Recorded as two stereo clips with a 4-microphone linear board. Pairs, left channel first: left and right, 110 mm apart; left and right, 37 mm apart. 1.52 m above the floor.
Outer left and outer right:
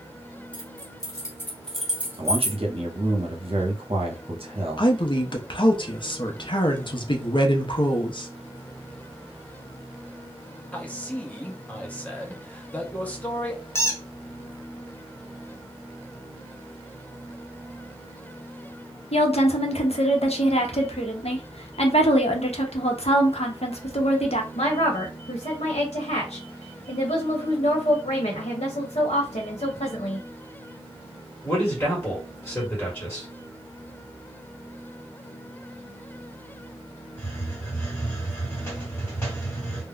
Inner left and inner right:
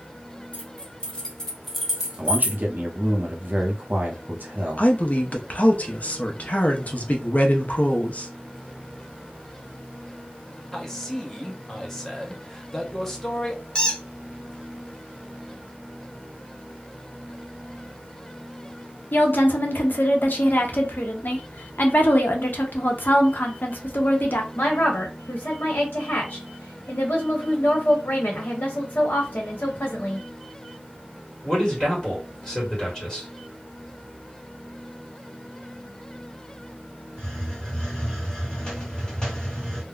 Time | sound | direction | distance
0.5 | keys jangling | 40° left (ahead or behind) | 1.3 m
2.2 | a man speaking | 55° right (ahead or behind) | 0.8 m
4.8 | a woman speaking | 45° left (ahead or behind) | 0.6 m
10.7 | a man speaking | 10° left (ahead or behind) | 0.8 m
13.8 | a squeak | 25° left (ahead or behind) | 0.6 m
19.1 | a woman speaking | 65° left (ahead or behind) | 0.7 m
24.6 | a woman speaking | 75° left (ahead or behind) | 0.9 m
31.4 | a man speaking | 25° left (ahead or behind) | 1.2 m
37.2 | a hiss | 20° left (ahead or behind) | 1.7 m